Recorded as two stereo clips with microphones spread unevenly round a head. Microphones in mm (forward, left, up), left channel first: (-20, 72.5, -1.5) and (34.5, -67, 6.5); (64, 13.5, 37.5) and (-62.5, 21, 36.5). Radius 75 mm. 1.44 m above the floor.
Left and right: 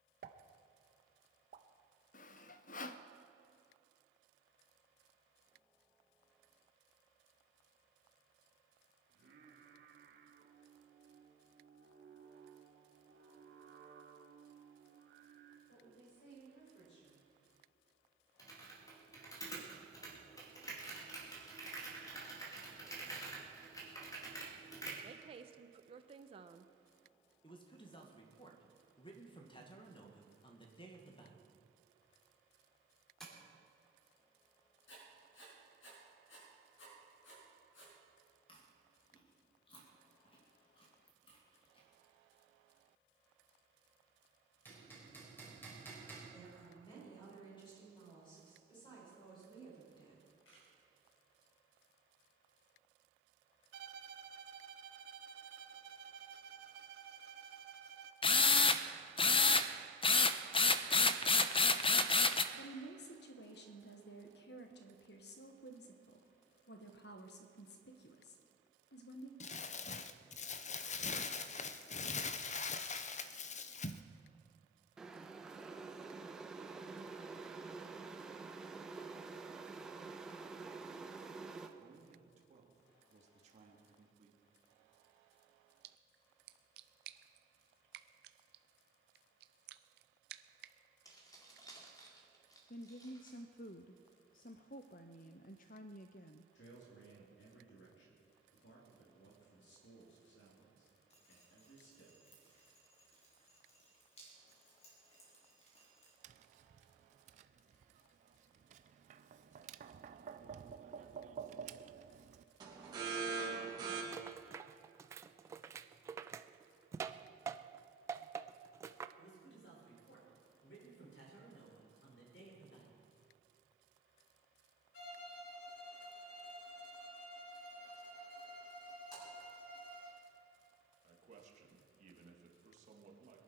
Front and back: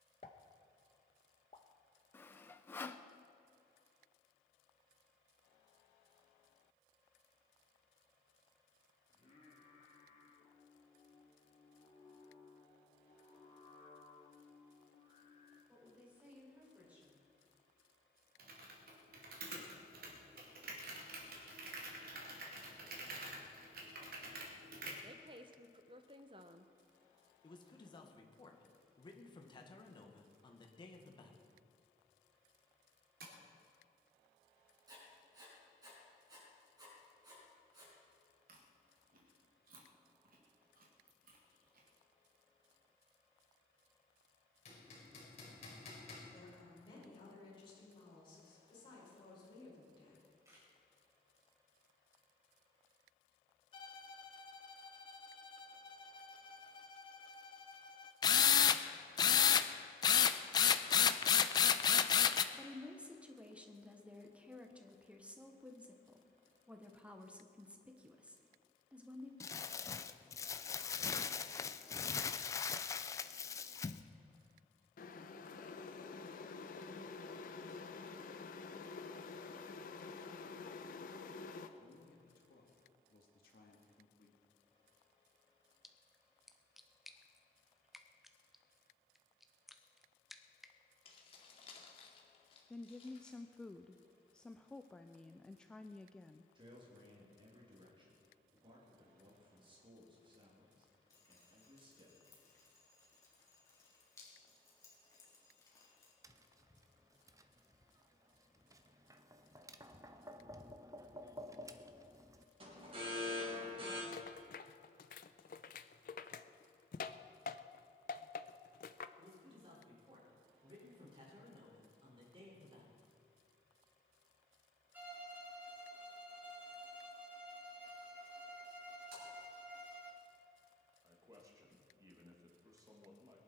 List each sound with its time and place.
0.2 s a pop: 50° right, 0.9 m
2.1 s sawing: 70° left, 0.6 m
9.1 s singing: 55° right, 2.0 m
15.7 s a woman speaking: 100° left, 6.5 m
18.4 s typing on a keyboard: straight behind, 2.5 m
25.0 s a woman speaking: 125° right, 0.9 m
27.4 s a man speaking: 55° left, 1.9 m
33.2 s tapping: 160° right, 3 m
34.9 s writing: 115° left, 6 m
38.5 s chewing: 170° left, 2.5 m
44.6 s hammering: 35° left, 5 m
46.3 s a woman speaking: 50° left, 6.5 m
50.5 s a camera shutter: 110° left, 5 m
53.7 s a violin: 55° right, 0.9 m
58.2 s a drill: 55° left, 0.6 m
62.5 s a woman speaking: 95° left, 1.3 m
69.4 s crumpling: 65° left, 0.6 m
75.0 s boiling: 15° left, 0.9 m
81.8 s a man speaking: 25° right, 2 m
85.8 s a splash: 95° right, 0.7 m
91.0 s keys jangling: 45° left, 2 m
92.7 s a woman speaking: 80° left, 0.5 m
96.5 s a man speaking: 125° left, 3 m
101.1 s dripping: 65° left, 4 m
106.2 s tapping: 115° right, 0.6 m
112.6 s an alarm: 135° right, 3 m
114.1 s a rattle: 5° right, 0.5 m
119.2 s a man speaking: 125° left, 5.5 m
124.9 s a violin: 100° left, 4 m
129.1 s a splash: straight behind, 5.5 m
131.0 s a man speaking: 115° right, 2.0 m